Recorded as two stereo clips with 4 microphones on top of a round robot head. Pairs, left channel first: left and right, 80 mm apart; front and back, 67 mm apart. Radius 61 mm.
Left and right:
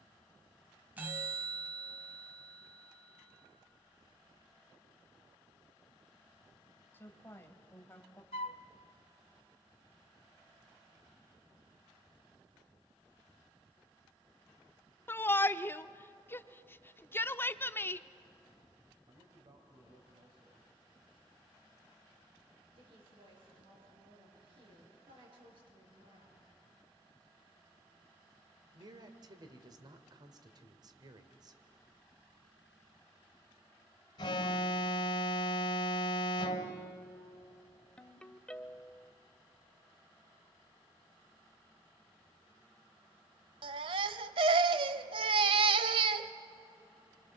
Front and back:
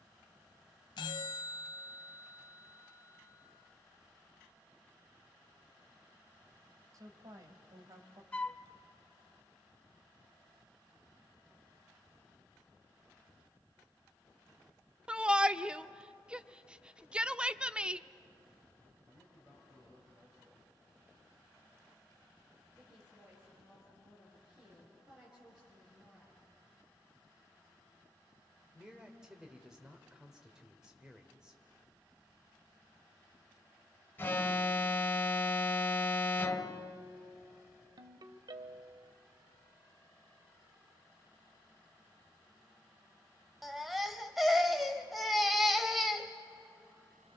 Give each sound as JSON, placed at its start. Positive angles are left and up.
{"t": 1.0, "sound": "a bell", "azimuth_deg": -15, "distance_m": 1.1}
{"t": 6.9, "sound": "a woman speaking", "azimuth_deg": 150, "distance_m": 3.0}
{"t": 8.3, "sound": "a flute", "azimuth_deg": 70, "distance_m": 0.7}
{"t": 15.1, "sound": "a shout", "azimuth_deg": 120, "distance_m": 0.8}
{"t": 19.1, "sound": "a man speaking", "azimuth_deg": -105, "distance_m": 3.5}
{"t": 22.8, "sound": "a woman speaking", "azimuth_deg": -100, "distance_m": 8.0}
{"t": 28.7, "sound": "a man speaking", "azimuth_deg": -100, "distance_m": 2.0}
{"t": 34.2, "sound": "an alarm", "azimuth_deg": 55, "distance_m": 1.8}
{"t": 38.0, "sound": "a ringtone", "azimuth_deg": 165, "distance_m": 1.0}
{"t": 43.6, "sound": "a baby crying", "azimuth_deg": -90, "distance_m": 0.9}